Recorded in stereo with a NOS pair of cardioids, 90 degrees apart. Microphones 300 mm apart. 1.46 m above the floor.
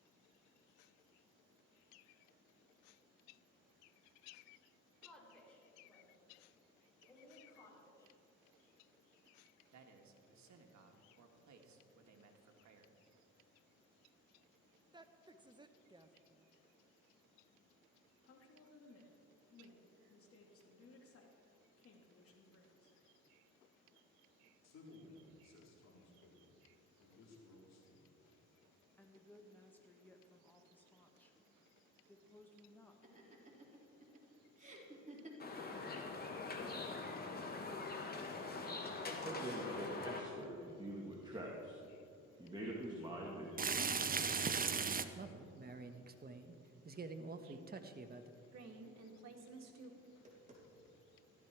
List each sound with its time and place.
5.0 s a woman speaking: straight ahead, 4.5 m; by 8.1 s 10° left, 7.5 m
9.7 s a man speaking: 70° right, 1.7 m
14.9 s a woman speaking: 15° right, 1.1 m
18.2 s a woman speaking: 50° left, 3 m
24.6 s a man speaking: 60° left, 4.5 m
29.0 s a woman speaking: 5° left, 2 m
33.0 s laughter: 25° right, 4 m
35.4 s a bird: 30° left, 2 m
39.2 s a man speaking: 15° right, 2.5 m
43.6 s boiling: 30° right, 0.7 m
45.1 s a man speaking: 30° right, 1.3 m
48.5 s a woman speaking: 60° right, 2 m
50.1 s tapping: 25° right, 3 m